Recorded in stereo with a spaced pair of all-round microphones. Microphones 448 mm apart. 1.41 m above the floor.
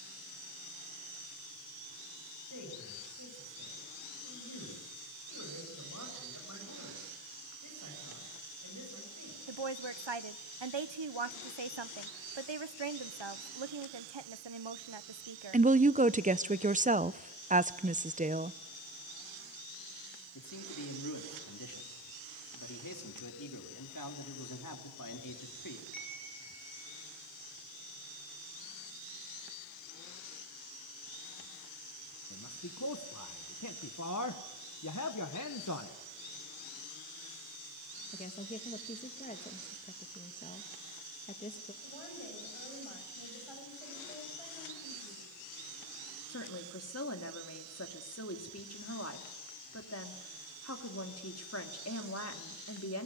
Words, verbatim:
Hey, sir, it's a step. And you, you're late to the market at my work. This I thought, and this I think. The boys were excited, and they too wanted to say something, but they restrained themselves, looking with intentness and emotion at the speaker. And will you go to Guestwick yourself? Asked Missus Dale. It seemed to be in ruinous condition, but he hastened to it eagerly and found that it was inhabited by an aged priest. It must be close by. It can't be far. You have your hands on it. I guess I'll give him a piece of bread, said Missus Pepper to himself. At this point, one day in early March, they decided to say the Certainly Priscilla never made such a silly speech in her life. But then, how could one teach French and Latin and be any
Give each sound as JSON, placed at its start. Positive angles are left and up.
{"t": 2.5, "sound": "a man speaking", "side_deg": -40, "distance_m": 8.5}
{"t": 9.5, "sound": "a woman speaking", "side_deg": -70, "distance_m": 1.0}
{"t": 15.5, "sound": "a woman speaking", "side_deg": -15, "distance_m": 0.6}
{"t": 20.4, "sound": "a man speaking", "side_deg": 45, "distance_m": 3.5}
{"t": 25.9, "sound": "a chime", "side_deg": -80, "distance_m": 6.5}
{"t": 32.3, "sound": "a man speaking", "side_deg": 40, "distance_m": 1.3}
{"t": 38.1, "sound": "a woman speaking", "side_deg": 15, "distance_m": 2.0}
{"t": 41.8, "sound": "a woman speaking", "side_deg": -90, "distance_m": 8.0}
{"t": 46.3, "sound": "a woman speaking", "side_deg": 35, "distance_m": 2.5}